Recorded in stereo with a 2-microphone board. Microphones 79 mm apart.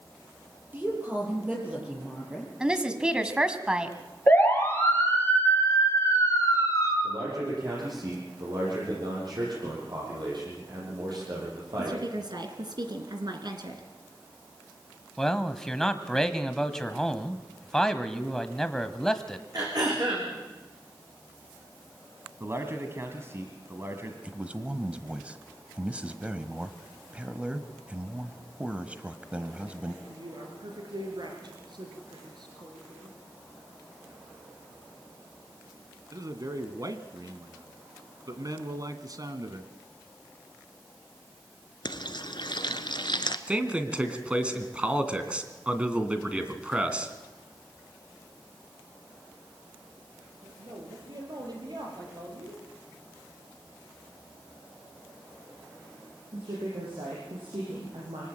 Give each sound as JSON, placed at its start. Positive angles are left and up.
{"t": 0.7, "sound": "a woman speaking", "side_deg": -25, "distance_m": 7.5}
{"t": 2.6, "sound": "a woman speaking", "side_deg": -10, "distance_m": 1.8}
{"t": 4.3, "sound": "a siren", "side_deg": 20, "distance_m": 6.0}
{"t": 7.0, "sound": "a man speaking", "side_deg": -55, "distance_m": 9.0}
{"t": 11.8, "sound": "a woman speaking", "side_deg": -60, "distance_m": 2.5}
{"t": 15.2, "sound": "a man speaking", "side_deg": 5, "distance_m": 1.1}
{"t": 19.5, "sound": "throat clearing", "side_deg": -50, "distance_m": 7.5}
{"t": 22.4, "sound": "a man speaking", "side_deg": -30, "distance_m": 1.9}
{"t": 24.2, "sound": "a man speaking", "side_deg": -15, "distance_m": 1.2}
{"t": 30.1, "sound": "a woman speaking", "side_deg": -65, "distance_m": 4.5}
{"t": 36.1, "sound": "a man speaking", "side_deg": -50, "distance_m": 1.9}
{"t": 41.9, "sound": "frying", "side_deg": 70, "distance_m": 1.3}
{"t": 43.5, "sound": "a man speaking", "side_deg": -15, "distance_m": 2.0}
{"t": 50.4, "sound": "a woman speaking", "side_deg": -55, "distance_m": 7.5}
{"t": 56.3, "sound": "a woman speaking", "side_deg": -80, "distance_m": 7.5}